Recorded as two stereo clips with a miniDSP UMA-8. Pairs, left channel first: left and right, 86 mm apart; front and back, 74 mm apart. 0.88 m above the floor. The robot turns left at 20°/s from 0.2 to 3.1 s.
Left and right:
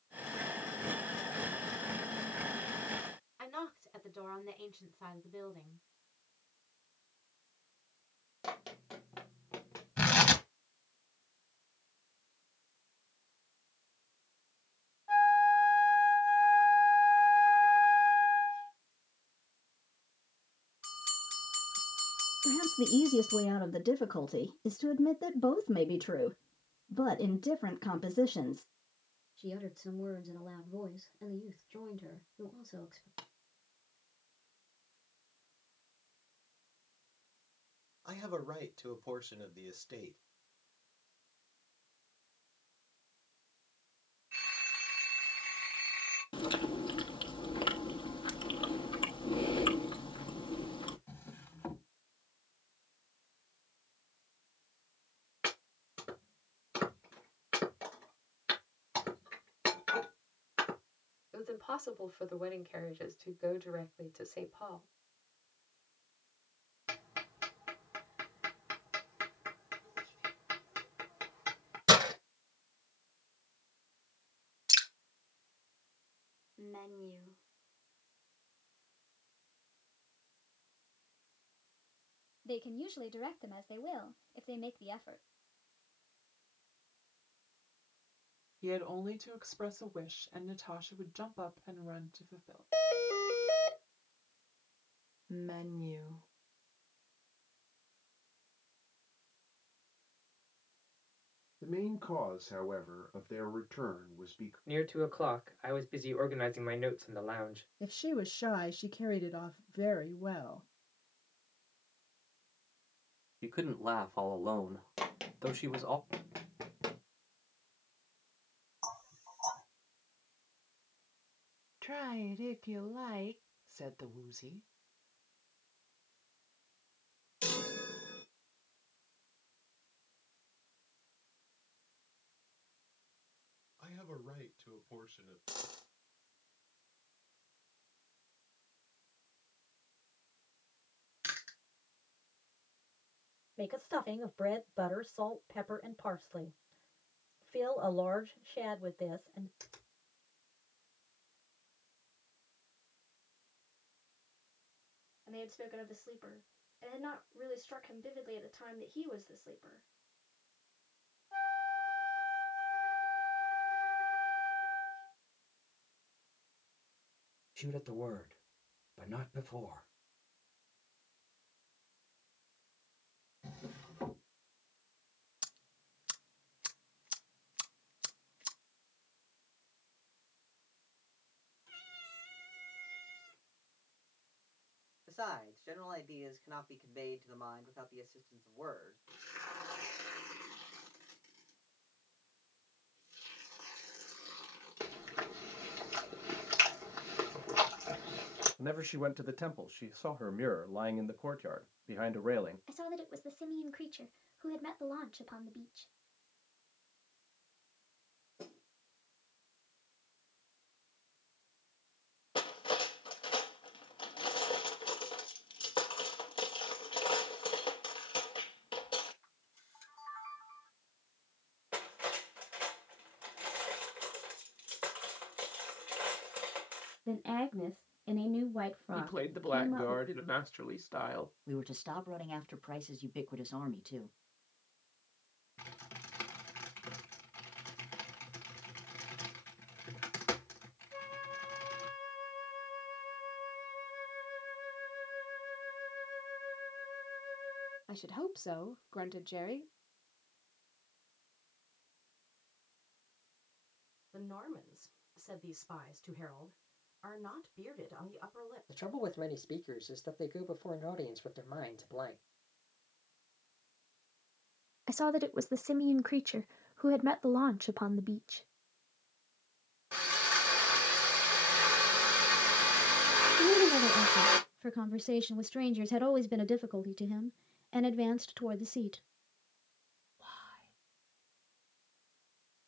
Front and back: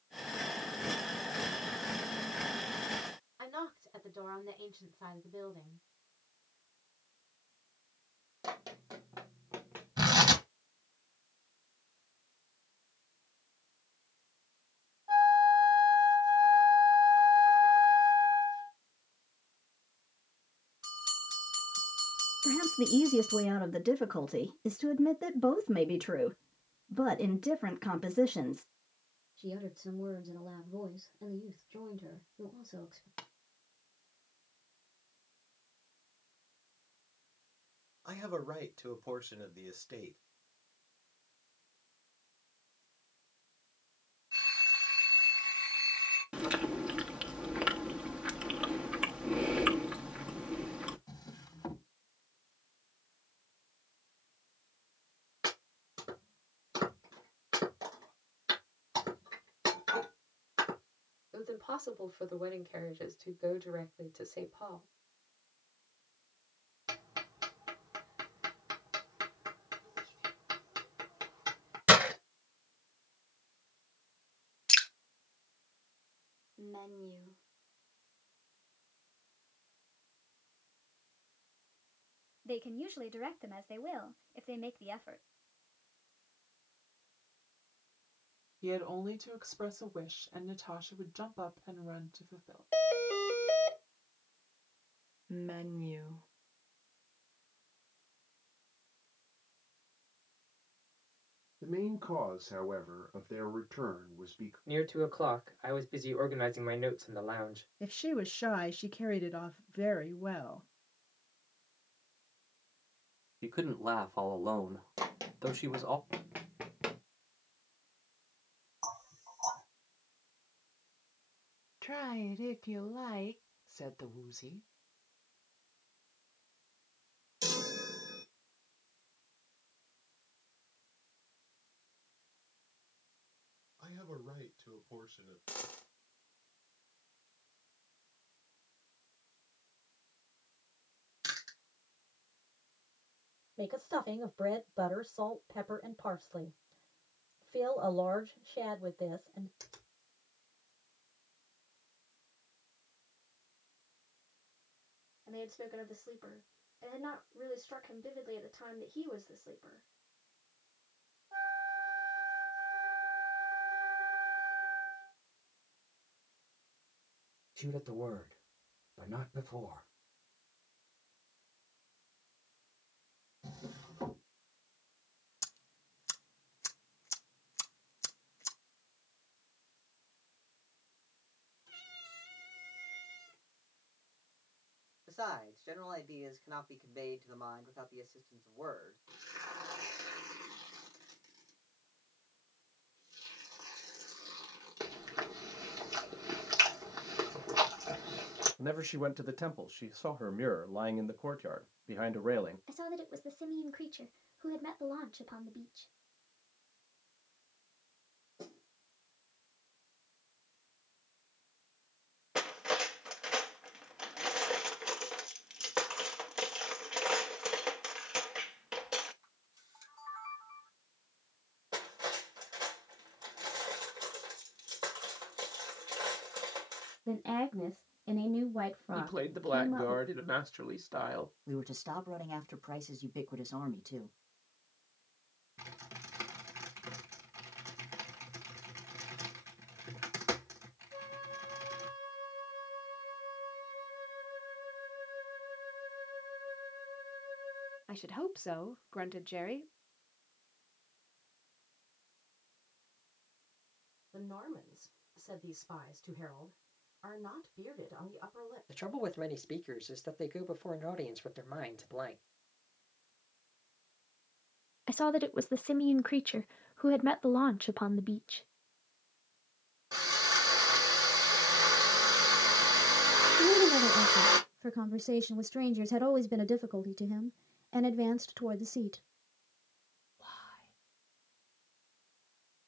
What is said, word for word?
I knocked at the door on the ancient side of the building. Perhaps the easiest way out of the difficulty is to admit that both may be true, but in different compositions. She uttered some words in a loud voice, and the youth joined her, who also expressed. I have a right to a portion of the estate. It was impossible for the wedding carriages to go directly to Saint Paul. Menu. They can usually direct them as they will, if they make the effort. He had only to express a wish, and Natasha would jump up and run to fulfill it. Menu. The main cause, however, of their return was because... Near two o'clock, I was busy organizing my notes in the lounge. If she was shy, she carried it off very well. She couldn't laugh all alone, though she was all... Try it if you like, said the woozy. I have a right to a portion of... Make a stuffing of bread, butter, salt, pepper, and parsley. Fill a large shad with this and... And they had spoken of the sleeper. It had not really struck him vividly at the time that he was the sleeper. Shoot at the word, but not before. Besides, general ideas cannot be conveyed to the mind without the assistance of words. Whenever she went to the temple, she saw her mirror lying in the courtyard, behind a railing. I saw that it was the simian creature who had met the launch upon the beach. Then Agnes, in a new white frock... He played the blackguard in a masterly style. We were to stop running after Price's ubiquitous army, too. I should hope so, grunted Jerry. The Normans, said these spies to Harold, are not bearded on the upper lip. The trouble with many speakers is that they go before an audience with their minds blank. I saw that it was the simian creature who had met the launch upon the beach. He made another effort, for conversation with strangers had always been a difficulty to him, and advanced toward the seat. Why?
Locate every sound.
3.4 s a woman speaking: 170° right, 4 m
8.4 s running footsteps: 170° right, 2.0 m; by 10.4 s 95° left, 1.4 m
10.0 s tearing paper: 165° left, 1.9 m
15.1 s a flute: 175° left, 2 m
20.8 s a bell: 155° right, 5.5 m
22.4 s a woman speaking: 100° left, 0.7 m
29.4 s a woman speaking: 175° left, 2.5 m
33.2 s tapping: 75° right, 0.8 m
38.0 s a man speaking: 135° right, 1.6 m
44.3 s a phone ringing: 155° right, 4.5 m
46.3 s chewing: 105° left, 0.8 m
51.1 s a drawer: 30° left, 0.8 m
55.4 s chopping: 160° right, 4.5 m
61.3 s a woman speaking: 170° right, 3 m
66.9 s ticking: 150° right, 1.7 m
71.9 s breaking glass: 115° right, 1.4 m
74.7 s dripping: 80° right, 0.8 m
76.6 s a woman speaking: 155° right, 3 m
82.5 s a woman speaking: 120° left, 1.1 m
88.6 s a woman speaking: 140° right, 3 m
92.7 s a doorbell: 45° left, 0.9 m
95.3 s a woman speaking: 120° right, 1.3 m
101.6 s a man speaking: 165° left, 1.5 m
104.7 s a man speaking: 165° right, 2.0 m
107.8 s a woman speaking: 70° left, 0.6 m
113.4 s a man speaking: 140° right, 1.4 m
115.0 s running footsteps: 175° right, 1.5 m; by 117.0 s 95° right, 1.2 m
118.8 s knocking: 155° right, 4.5 m
121.8 s a woman speaking: 35° right, 1.1 m
127.4 s a chime: 165° left, 0.7 m
133.8 s a man speaking: 165° right, 3.5 m
135.5 s a dropped coin: 65° right, 0.8 m
141.2 s chewing: 150° right, 1.3 m
143.6 s a woman speaking: 160° right, 4 m
149.6 s a finger snap: 145° right, 2 m
155.3 s a woman speaking: 175° right, 3 m
161.3 s a flute: straight behind, 1.9 m
167.6 s a man speaking: 175° right, 4 m
173.4 s a drawer: 160° right, 3.5 m
175.4 s ticking: 20° right, 0.6 m
181.7 s a cat meowing: 150° right, 5 m
185.1 s a man speaking: 150° right, 2 m
189.1 s tearing paper: 145° right, 3.5 m
194.8 s chewing: 150° right, 1.7 m
198.6 s a man speaking: 145° right, 1.0 m
202.7 s a woman speaking: 170° right, 2 m
208.4 s a snare drum: 150° right, 5.5 m
212.3 s cutlery clinking: 100° left, 0.6 m
219.2 s a camera shutter: 145° right, 4 m
221.7 s cutlery clinking: 160° right, 1.5 m
227.1 s a woman speaking: 160° right, 1.2 m
228.9 s a woman speaking: 160° left, 1.7 m
231.5 s a man speaking: 160° right, 1.1 m
235.6 s typing on a keyboard: 150° left, 1.3 m
240.9 s a flute: 170° right, 5 m
247.9 s a woman speaking: 70° left, 0.8 m
254.1 s a woman speaking: 165° right, 5 m
258.7 s a man speaking: 85° left, 1.0 m
264.9 s a woman speaking: 55° right, 0.5 m
269.9 s sawing: 155° right, 3 m
273.4 s a woman speaking: 165° right, 0.6 m
280.2 s whispering: 25° right, 1.2 m